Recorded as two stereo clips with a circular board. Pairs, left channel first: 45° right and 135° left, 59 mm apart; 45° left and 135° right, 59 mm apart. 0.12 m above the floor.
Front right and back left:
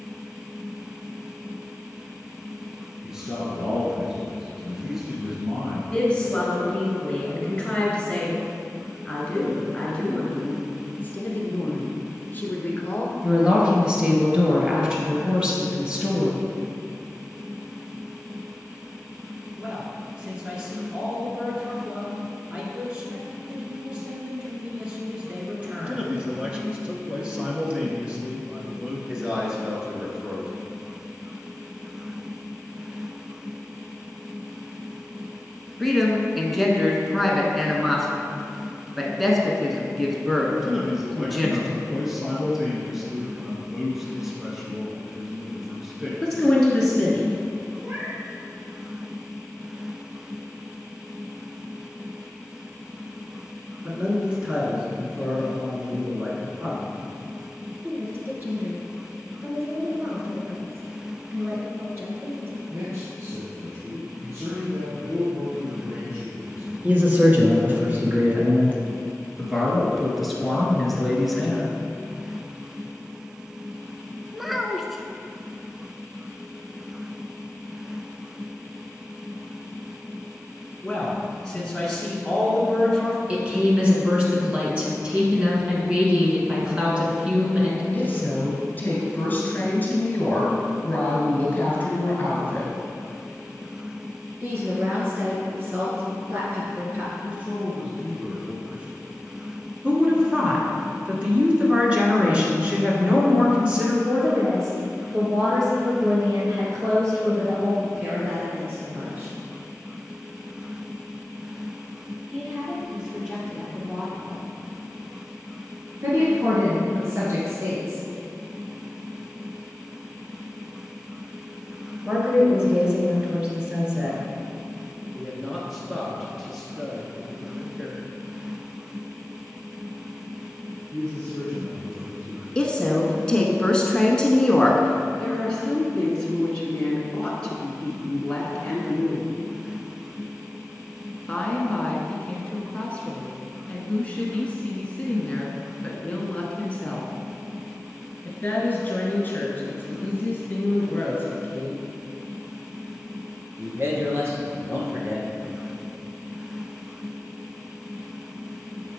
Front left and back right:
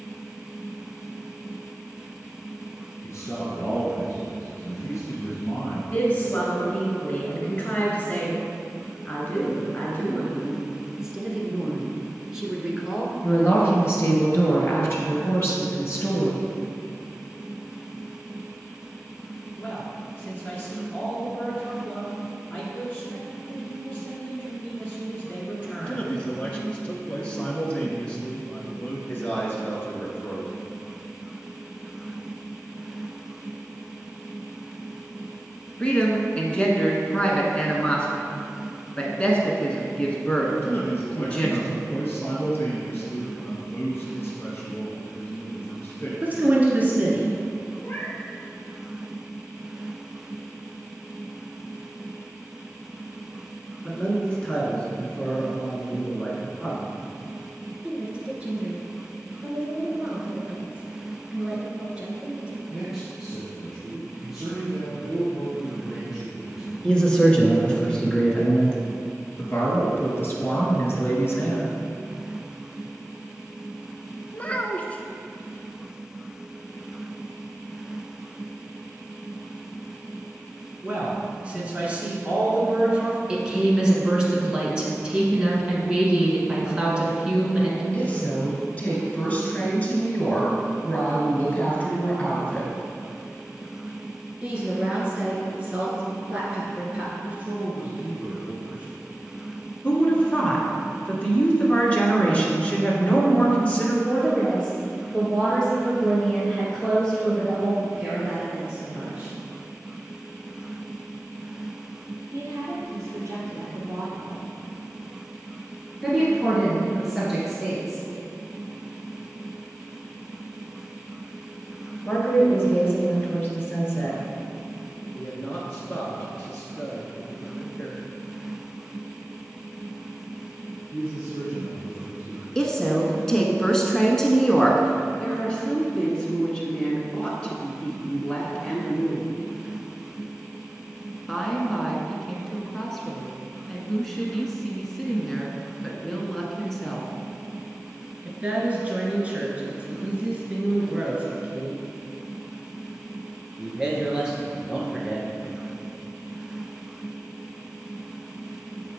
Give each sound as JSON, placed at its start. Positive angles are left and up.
{"t": 3.0, "sound": "a man speaking", "azimuth_deg": 55, "distance_m": 1.6}
{"t": 5.9, "sound": "a woman speaking", "azimuth_deg": 10, "distance_m": 1.8}
{"t": 11.0, "sound": "a woman speaking", "azimuth_deg": -60, "distance_m": 1.2}
{"t": 13.2, "sound": "a woman speaking", "azimuth_deg": 70, "distance_m": 1.7}
{"t": 19.6, "sound": "a man speaking", "azimuth_deg": 85, "distance_m": 1.8}
{"t": 25.9, "sound": "a man speaking", "azimuth_deg": 90, "distance_m": 1.2}
{"t": 29.1, "sound": "a man speaking", "azimuth_deg": 70, "distance_m": 1.8}
{"t": 35.8, "sound": "a man speaking", "azimuth_deg": 40, "distance_m": 1.1}
{"t": 40.6, "sound": "a man speaking", "azimuth_deg": 50, "distance_m": 1.9}
{"t": 46.2, "sound": "a woman speaking", "azimuth_deg": -120, "distance_m": 1.2}
{"t": 47.8, "sound": "a cat meowing", "azimuth_deg": 90, "distance_m": 1.5}
{"t": 53.8, "sound": "a man speaking", "azimuth_deg": 85, "distance_m": 1.7}
{"t": 57.8, "sound": "a woman speaking", "azimuth_deg": 165, "distance_m": 1.8}
{"t": 62.7, "sound": "a man speaking", "azimuth_deg": 140, "distance_m": 1.9}
{"t": 66.8, "sound": "a man speaking", "azimuth_deg": 105, "distance_m": 1.6}
{"t": 69.4, "sound": "a man speaking", "azimuth_deg": 45, "distance_m": 1.6}
{"t": 74.3, "sound": "a child speaking", "azimuth_deg": 45, "distance_m": 0.7}
{"t": 80.8, "sound": "a man speaking", "azimuth_deg": -115, "distance_m": 1.7}
{"t": 83.3, "sound": "a woman speaking", "azimuth_deg": 170, "distance_m": 1.7}
{"t": 87.9, "sound": "a woman speaking", "azimuth_deg": -10, "distance_m": 1.9}
{"t": 94.4, "sound": "a woman speaking", "azimuth_deg": 160, "distance_m": 2.0}
{"t": 97.2, "sound": "a man speaking", "azimuth_deg": 180, "distance_m": 1.3}
{"t": 99.8, "sound": "a woman speaking", "azimuth_deg": 85, "distance_m": 1.6}
{"t": 104.0, "sound": "a woman speaking", "azimuth_deg": 125, "distance_m": 2.0}
{"t": 107.8, "sound": "a woman speaking", "azimuth_deg": 165, "distance_m": 2.0}
{"t": 112.3, "sound": "a woman speaking", "azimuth_deg": -145, "distance_m": 2.5}
{"t": 116.0, "sound": "a woman speaking", "azimuth_deg": 140, "distance_m": 1.7}
{"t": 122.0, "sound": "a woman speaking", "azimuth_deg": 80, "distance_m": 2.0}
{"t": 125.1, "sound": "a man speaking", "azimuth_deg": 55, "distance_m": 1.2}
{"t": 130.9, "sound": "a man speaking", "azimuth_deg": 150, "distance_m": 2.5}
{"t": 132.6, "sound": "a woman speaking", "azimuth_deg": -10, "distance_m": 1.0}
{"t": 135.2, "sound": "a woman speaking", "azimuth_deg": 5, "distance_m": 1.4}
{"t": 141.3, "sound": "a woman speaking", "azimuth_deg": -30, "distance_m": 1.1}
{"t": 148.2, "sound": "a woman speaking", "azimuth_deg": -85, "distance_m": 1.5}
{"t": 153.6, "sound": "a man speaking", "azimuth_deg": 150, "distance_m": 2.0}